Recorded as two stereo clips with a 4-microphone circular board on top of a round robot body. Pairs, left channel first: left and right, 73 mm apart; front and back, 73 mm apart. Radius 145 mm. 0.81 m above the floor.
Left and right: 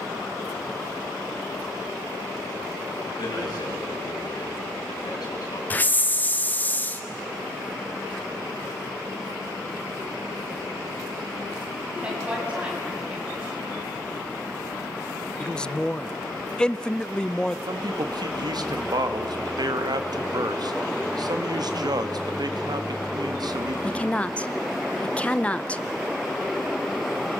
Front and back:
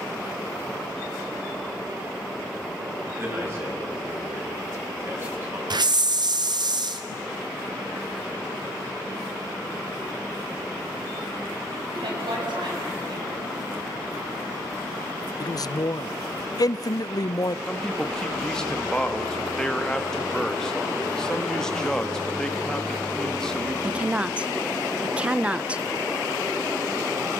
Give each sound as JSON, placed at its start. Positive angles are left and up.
{"t": 3.2, "sound": "a man speaking", "azimuth_deg": 120, "distance_m": 6.5}
{"t": 5.7, "sound": "a hiss", "azimuth_deg": 155, "distance_m": 1.3}
{"t": 11.9, "sound": "a woman speaking", "azimuth_deg": -165, "distance_m": 6.5}
{"t": 15.4, "sound": "a man speaking", "azimuth_deg": 15, "distance_m": 0.6}
{"t": 17.7, "sound": "a man speaking", "azimuth_deg": -80, "distance_m": 2.0}
{"t": 23.8, "sound": "a woman speaking", "azimuth_deg": 130, "distance_m": 1.0}